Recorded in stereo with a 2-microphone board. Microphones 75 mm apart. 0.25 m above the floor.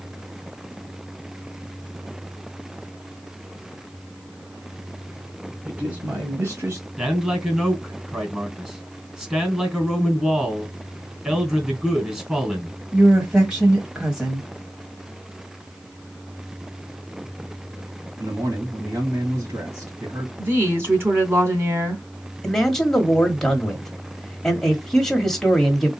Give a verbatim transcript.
It is my mistress. Stand like an oak, cried Marcus. Stand like a Roman wall. Eldred the Good is fallen. Your affectionate cousin. In the morning, when the young man was dressed, he heard... These, retorted Laudonnière. Imagine the war done with, and a future historian give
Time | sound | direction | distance
5.7 | a man speaking | 15° right (ahead or behind) | 1.8 m
7.0 | a man speaking | 10° right (ahead or behind) | 2.5 m
12.9 | a woman speaking | 10° right (ahead or behind) | 1.1 m
18.2 | a man speaking | 40° right (ahead or behind) | 1.9 m
20.4 | a woman speaking | 30° right (ahead or behind) | 2 m
22.4 | a man speaking | 5° left (ahead or behind) | 1.1 m